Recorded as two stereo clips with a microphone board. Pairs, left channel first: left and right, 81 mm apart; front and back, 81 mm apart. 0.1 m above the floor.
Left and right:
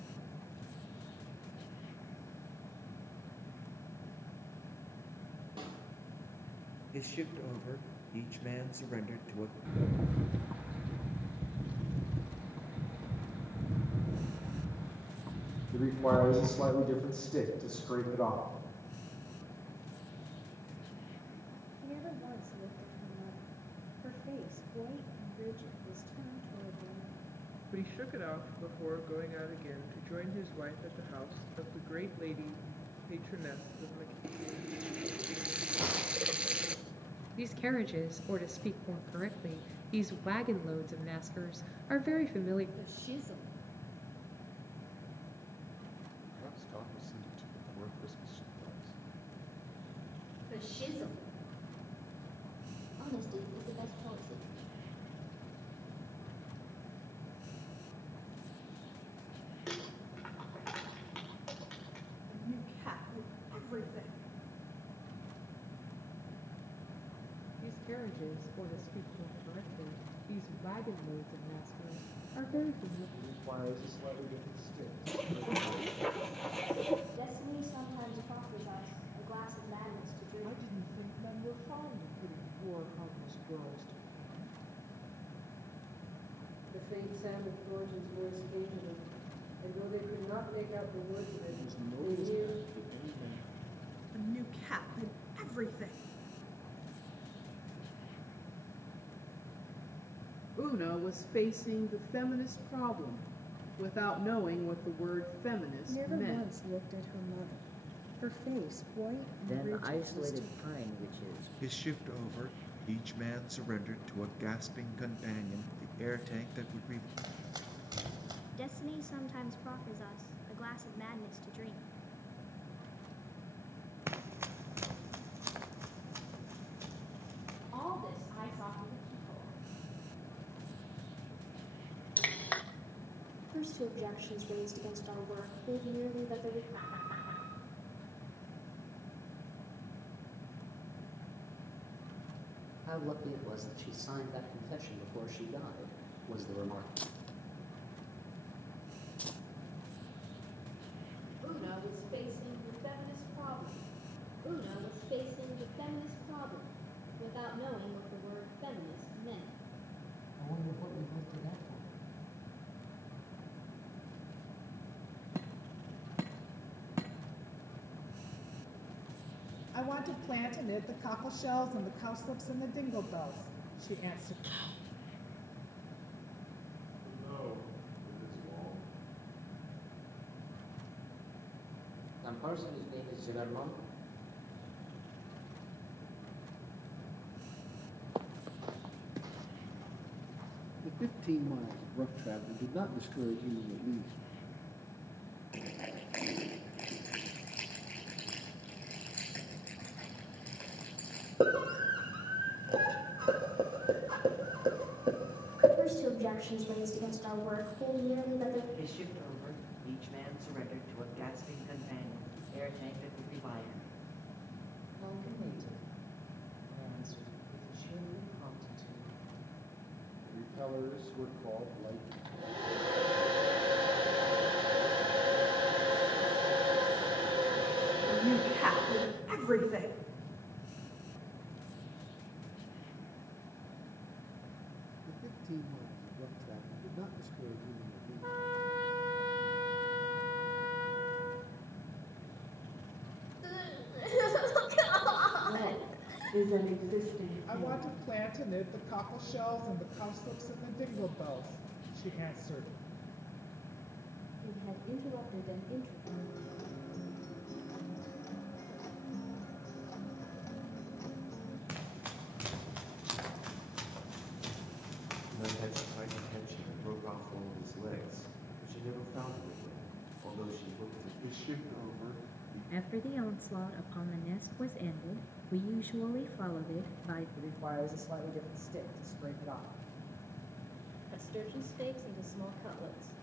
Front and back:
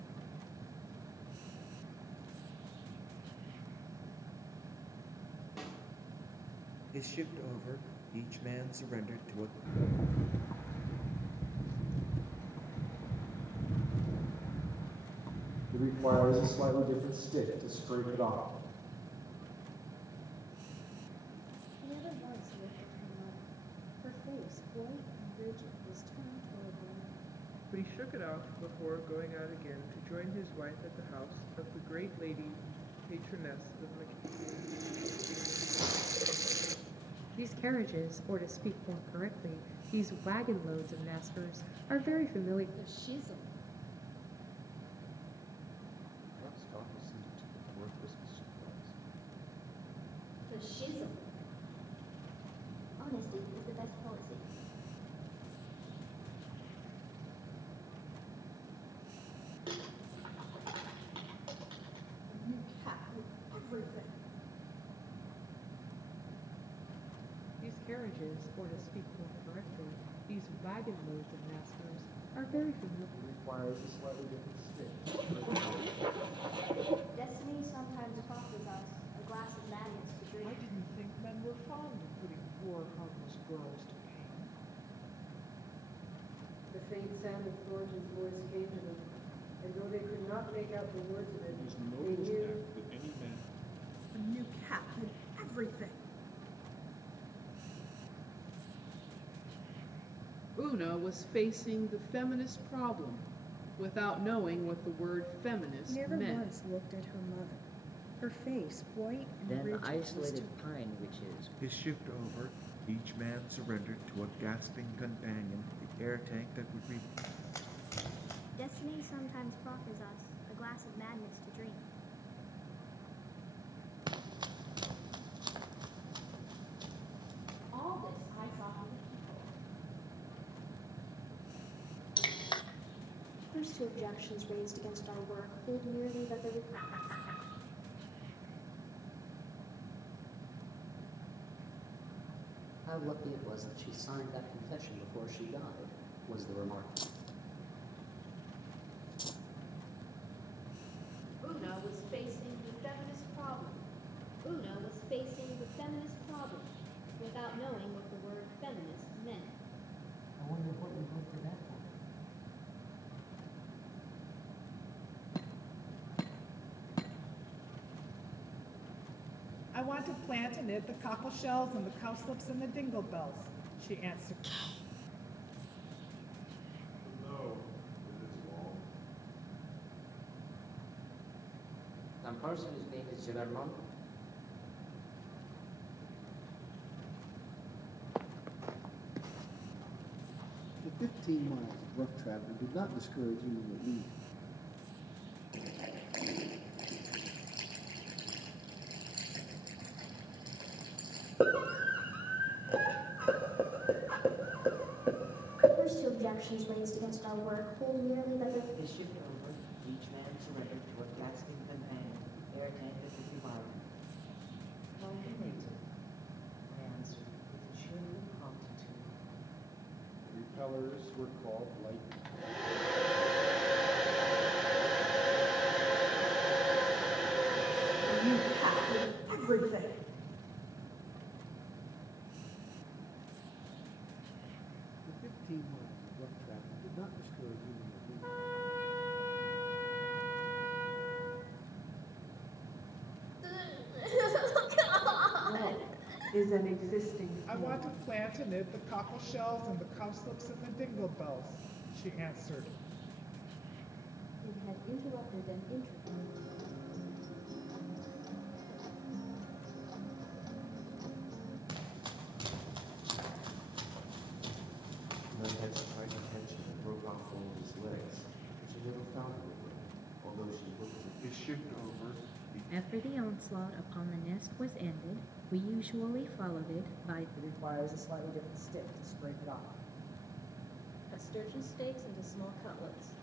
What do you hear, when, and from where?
5.6 s a snare drum: 90° right, 8.5 m
6.9 s a man speaking: 140° left, 1.9 m
9.7 s a rattle: 35° right, 1.5 m
15.7 s a man speaking: 170° left, 6 m
21.8 s a woman speaking: 150° right, 3 m
27.7 s a woman speaking: 140° right, 1.6 m
34.2 s a running tap: 160° right, 1.1 m
35.8 s a whoosh: 155° right, 3.5 m
37.4 s a woman speaking: 175° right, 1.4 m
42.8 s a woman speaking: 145° right, 2.5 m
46.3 s a man speaking: straight behind, 3 m
50.5 s a woman speaking: 175° left, 8.5 m
53.0 s a woman speaking: 110° right, 4.5 m
59.7 s crumpling: 175° left, 7.5 m
62.3 s a woman speaking: 155° right, 4 m
67.6 s a woman speaking: 70° left, 1.6 m
73.2 s a man speaking: 105° right, 4.5 m
75.1 s dishes clattering: 175° left, 1.6 m
77.1 s a woman speaking: 75° right, 5 m
80.4 s a woman speaking: 75° right, 2.5 m
86.7 s a woman speaking: 110° right, 7 m
91.5 s a man speaking: 105° right, 1.8 m
94.1 s a woman speaking: 165° right, 1.7 m
100.6 s a woman speaking: 100° left, 1.2 m
105.9 s a woman speaking: 95° right, 1.6 m
109.5 s a man speaking: 65° right, 1.1 m
111.6 s a man speaking: 175° left, 1.3 m
117.2 s running footsteps: 55° right, 3.5 m; by 118.4 s 60° right, 4 m
118.5 s a woman speaking: 25° left, 1.1 m
124.1 s running footsteps: 150° right, 0.6 m
127.7 s a woman speaking: 175° right, 4 m
132.2 s dripping: 20° left, 1.2 m
133.5 s a woman speaking: 50° right, 3 m
136.7 s an alarm: 90° right, 5.5 m
142.9 s a man speaking: 135° right, 4.5 m
147.0 s crumpling: 15° left, 0.5 m
151.4 s a woman speaking: 95° right, 7 m
154.4 s a woman speaking: 75° right, 2.5 m
160.4 s a man speaking: 65° left, 3.5 m
165.3 s hammering: 40° right, 1.5 m
169.7 s a woman speaking: 70° left, 2 m
174.4 s whispering: 95° right, 1.1 m
177.0 s a man speaking: 100° right, 6.5 m
182.2 s a man speaking: 90° right, 5 m
188.2 s footsteps: 100° right, 0.6 m; by 191.8 s 145° right, 5.5 m
190.8 s a man speaking: 25° right, 2.0 m
195.5 s crushing: 165° left, 6.5 m
201.4 s a scream: 110° right, 5 m
205.8 s a woman speaking: 135° right, 8 m
208.8 s a man speaking: 160° right, 8 m
215.0 s a woman speaking: 70° right, 6.5 m
220.2 s a man speaking: 105° right, 4.5 m
222.1 s a hair dryer: 95° right, 5 m
228.1 s a woman speaking: 165° right, 9.5 m
235.1 s a man speaking: 60° right, 2.0 m
238.2 s a trumpet: 125° right, 2.5 m
243.4 s crying: 135° left, 3.5 m
245.5 s a woman speaking: 90° right, 6.5 m
247.5 s a woman speaking: 80° left, 2 m
254.4 s a woman speaking: 140° right, 3 m
256.1 s a guitar: 145° left, 3 m
261.7 s running footsteps: 160° right, 5 m; by 266.3 s straight behind, 6 m
265.3 s a man speaking: 150° right, 7.5 m
271.2 s a man speaking: 75° right, 5.5 m
272.7 s a woman speaking: 125° left, 1.4 m
277.4 s a man speaking: 145° right, 3.5 m
281.1 s a woman speaking: 40° right, 3 m